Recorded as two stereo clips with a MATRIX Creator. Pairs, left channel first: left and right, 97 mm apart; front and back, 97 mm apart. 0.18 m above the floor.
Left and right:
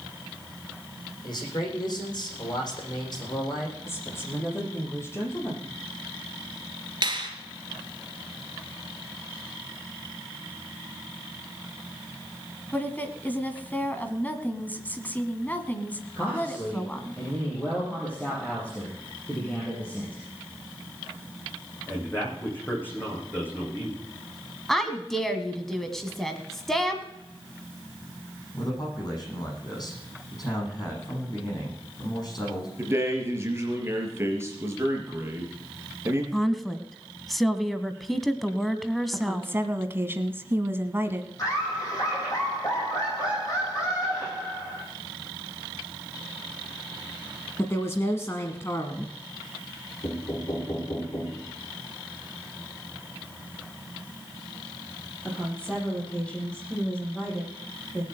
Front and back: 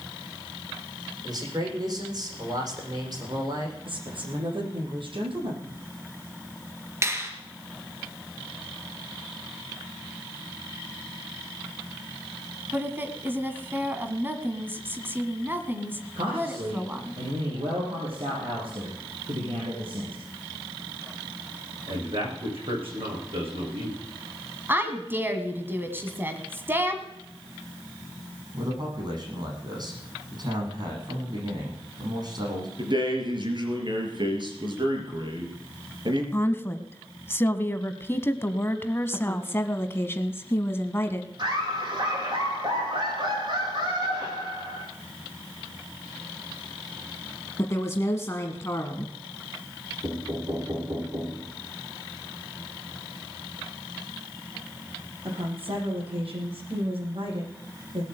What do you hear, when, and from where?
1.2 s a man speaking: 135° left, 7 m
3.9 s a woman speaking: 155° left, 5.5 m
7.0 s a finger snap: 125° right, 3 m
12.7 s a woman speaking: 140° left, 1.7 m
16.1 s a man speaking: 165° left, 5.5 m
21.9 s a man speaking: 160° left, 9.5 m
24.7 s a woman speaking: 170° left, 1.5 m
28.5 s a man speaking: 140° left, 9 m
32.8 s a man speaking: 150° right, 3.5 m
36.3 s a woman speaking: 5° left, 1.1 m
39.1 s a woman speaking: 45° right, 1.2 m
41.4 s laughter: 145° left, 8.5 m
47.6 s a woman speaking: 45° left, 1.4 m
50.0 s knocking: 135° left, 6.5 m
55.2 s a woman speaking: 170° left, 7.5 m